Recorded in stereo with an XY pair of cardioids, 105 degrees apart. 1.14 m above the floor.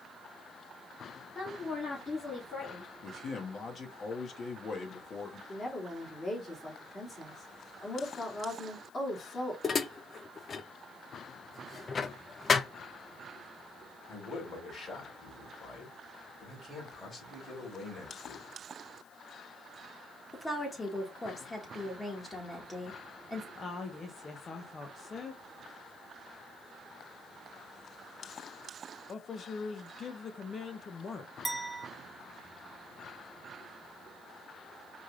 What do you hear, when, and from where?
1.4 s a woman speaking: 45° left, 1.9 m; by 2.9 s 25° left, 3 m
3.0 s a man speaking: 50° left, 1.7 m
5.5 s a woman speaking: 35° left, 3 m
9.6 s dishes clattering: 35° left, 0.5 m
14.1 s a man speaking: 35° left, 3.5 m
20.3 s a woman speaking: 20° left, 1.9 m
23.6 s a woman speaking: 35° left, 0.9 m
29.1 s a man speaking: 45° left, 0.7 m
31.4 s a clink: 15° right, 1.0 m